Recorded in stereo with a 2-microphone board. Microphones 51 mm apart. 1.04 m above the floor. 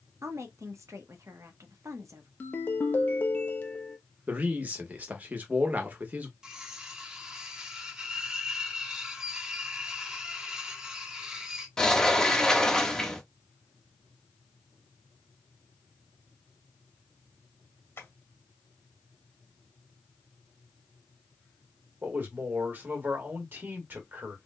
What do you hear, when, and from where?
0.2 s a woman speaking: 70° right (ahead or behind), 0.9 m
2.4 s a ringtone: 35° left (ahead or behind), 0.6 m
4.3 s a man speaking: 30° right (ahead or behind), 1.1 m
6.4 s cutlery clinking: 15° right (ahead or behind), 0.8 m
11.8 s a sliding door: 10° left (ahead or behind), 0.7 m
18.0 s tapping: 55° left (ahead or behind), 1.8 m
22.0 s a man speaking: 35° right (ahead or behind), 1.5 m